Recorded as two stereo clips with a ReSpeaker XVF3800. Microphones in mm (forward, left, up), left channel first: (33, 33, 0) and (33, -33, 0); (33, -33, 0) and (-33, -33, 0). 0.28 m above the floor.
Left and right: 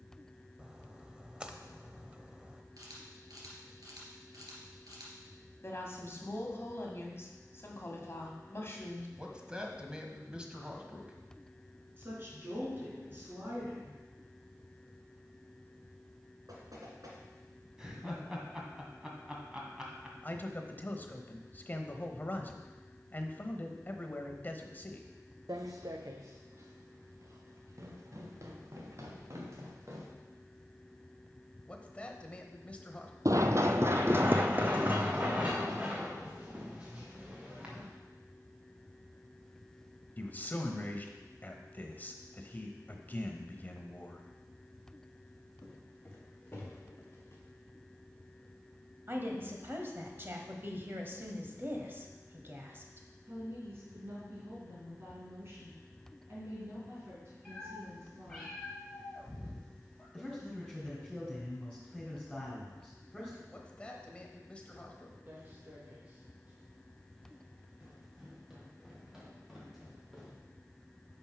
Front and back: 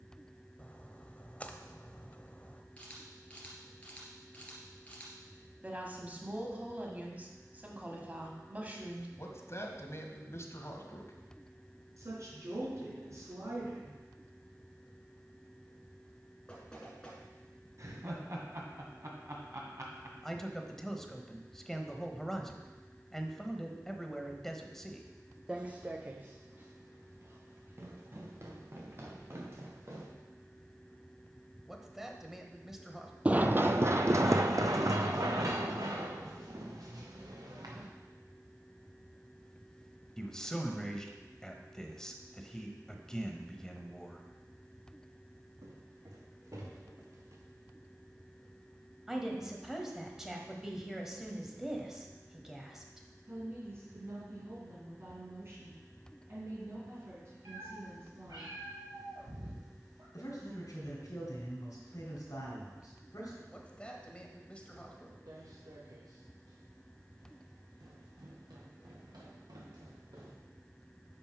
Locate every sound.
0.6 s a splash: 35° right, 0.7 m
2.8 s a camera shutter: 70° right, 3 m
5.6 s a woman speaking: 125° left, 1.7 m
9.2 s a man speaking: 15° right, 1.5 m
12.0 s a woman speaking: 145° right, 4 m
16.5 s knocking: 75° right, 2.5 m
17.8 s laughter: 165° right, 2 m
20.2 s a man speaking: 80° left, 1.0 m
25.5 s footsteps: 105° right, 0.8 m; by 30.1 s 130° right, 3 m
31.7 s a man speaking: 105° left, 1.0 m
33.2 s running footsteps: 110° right, 0.5 m; by 37.9 s 160° right, 3 m
40.2 s a man speaking: 70° left, 1.0 m
45.6 s footsteps: 165° left, 4.5 m; by 47.4 s 145° left, 4 m
49.1 s a woman speaking: 100° right, 1.4 m
53.3 s a woman speaking: 135° right, 3.5 m
57.5 s a cat meowing: 175° left, 3 m
60.1 s a man speaking: 5° left, 2.5 m
63.5 s a man speaking: 45° left, 1.4 m
65.3 s footsteps: 150° right, 3 m; by 70.3 s straight behind, 5 m